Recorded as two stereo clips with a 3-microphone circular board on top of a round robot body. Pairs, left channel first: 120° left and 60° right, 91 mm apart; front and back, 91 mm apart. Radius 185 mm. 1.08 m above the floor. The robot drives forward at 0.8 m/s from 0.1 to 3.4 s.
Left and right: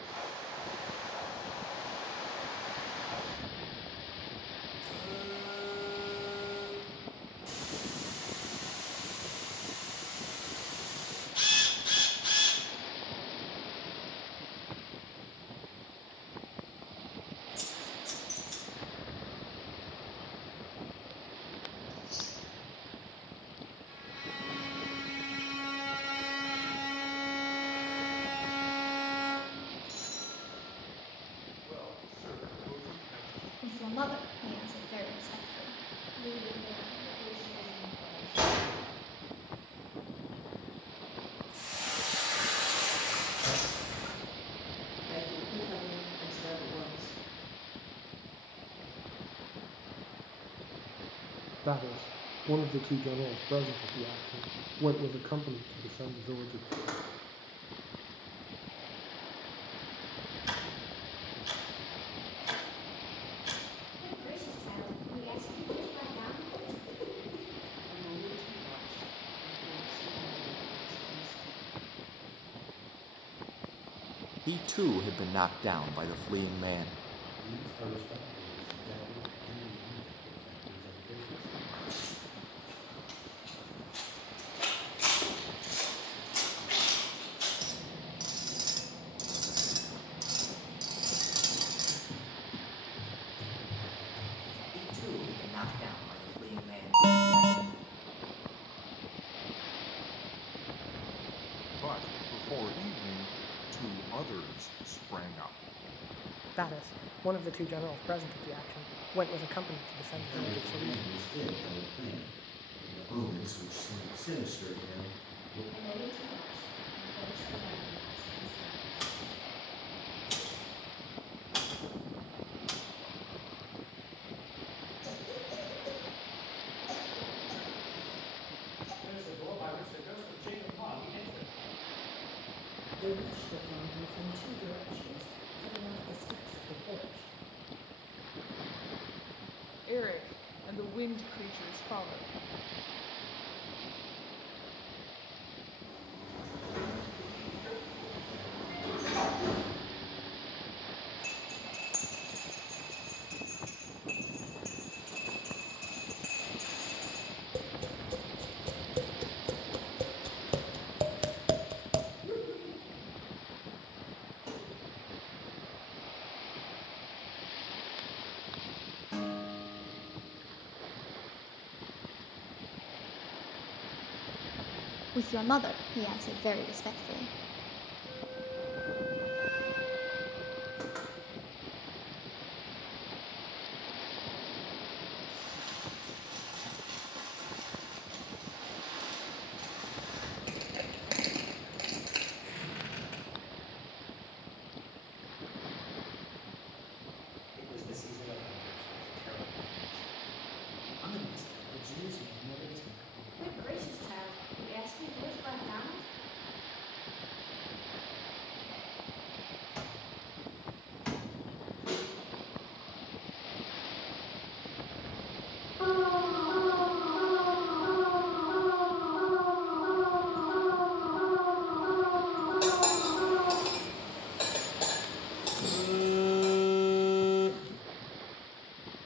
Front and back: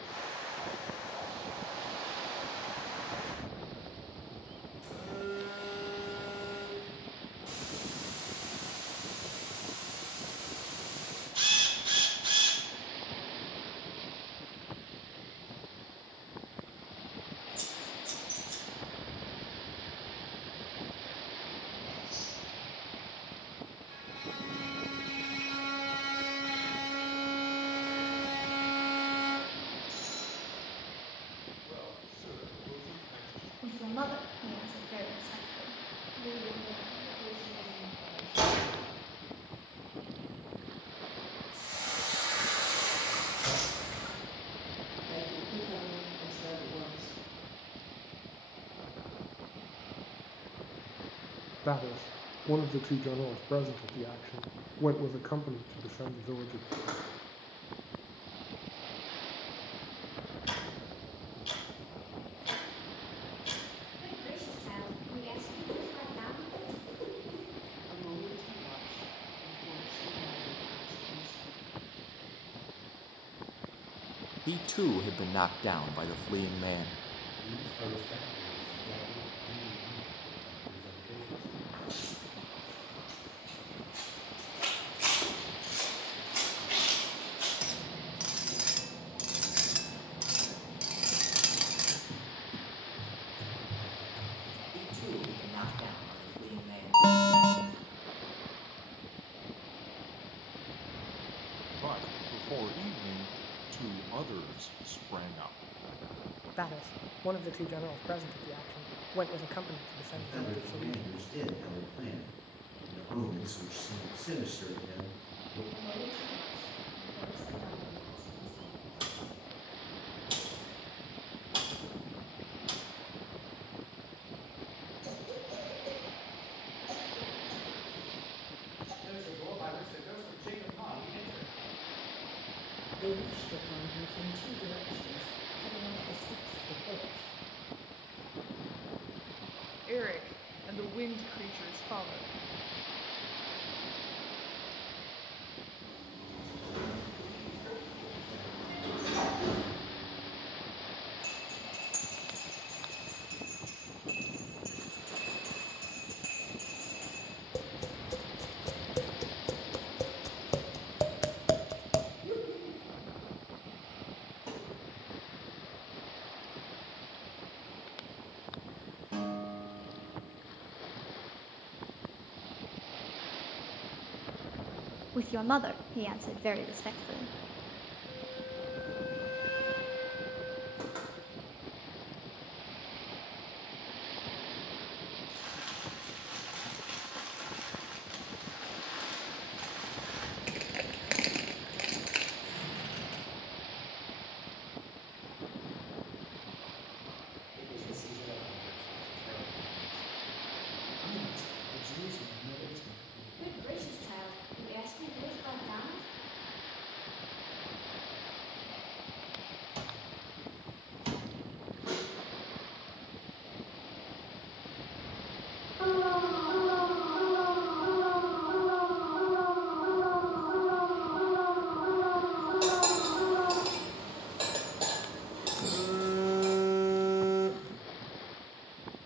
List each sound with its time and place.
4.8 s a phone buzzing: 95° left, 4 m
7.5 s a hiss: 135° left, 3.5 m
11.3 s a drill: 150° left, 1.6 m
17.6 s scissors: 150° right, 3.5 m
21.9 s chewing: 140° left, 3.5 m
23.9 s a violin: 135° right, 1.9 m
29.9 s a bell: 75° left, 0.8 m
31.6 s a man speaking: 175° right, 4 m
33.6 s a woman speaking: 110° left, 1.8 m
36.2 s a woman speaking: 145° left, 7.5 m
38.4 s a gunshot: 130° right, 1.3 m
41.5 s frying: 135° right, 6 m
43.1 s a crack: 95° left, 4 m
45.1 s a woman speaking: 155° right, 7 m
51.6 s a man speaking: 55° right, 0.6 m
56.7 s knocking: 135° left, 3.5 m
60.5 s ticking: 15° right, 1.0 m
64.0 s a woman speaking: 95° left, 7.5 m
65.3 s a whoosh: 130° left, 4 m
67.9 s a woman speaking: 105° right, 2.5 m
74.5 s a man speaking: 30° right, 0.5 m
77.4 s a man speaking: 120° right, 3 m
81.7 s footsteps: 145° right, 1.1 m; by 87.5 s 110° left, 5.5 m
87.6 s a clink: 100° right, 0.5 m
92.1 s a cupboard door: 175° left, 1.2 m
94.7 s a man speaking: 160° right, 2.5 m
96.9 s an alarm: 50° right, 0.8 m
101.8 s a man speaking: 175° left, 0.6 m
106.6 s a man speaking: 60° left, 0.6 m
110.0 s a man speaking: 90° left, 5.5 m
115.7 s a woman speaking: 100° left, 6.5 m
119.0 s a pop: 155° right, 1.7 m
125.0 s a cough: 175° left, 1.3 m
129.0 s a man speaking: 115° left, 8 m
133.0 s a woman speaking: 80° right, 4 m
139.9 s a woman speaking: 105° left, 0.9 m
145.9 s a sliding door: 170° left, 6 m
151.2 s cutlery clinking: 160° right, 5.5 m
157.6 s tapping: 50° right, 0.7 m
162.2 s laughter: 175° right, 3 m
164.5 s a thud: 115° right, 4 m
169.1 s a guitar: 150° right, 1.7 m
175.2 s a woman speaking: 120° left, 0.7 m
178.1 s a flute: 145° right, 3.5 m
180.8 s knocking: 150° right, 3 m
185.3 s crumpling: 100° right, 1.0 m
190.5 s crushing: 100° right, 0.7 m
192.4 s a squeak: 175° right, 6.5 m
197.6 s a man speaking: 160° left, 7 m
201.0 s a man speaking: 175° right, 2.5 m
203.4 s a woman speaking: 165° right, 4 m
209.8 s an alarm clock: 160° right, 0.7 m
211.9 s a snare drum: 125° left, 5 m
215.8 s an alarm: 105° left, 4 m
222.6 s cutlery clinking: 150° left, 1.6 m
225.6 s a phone buzzing: 125° left, 0.5 m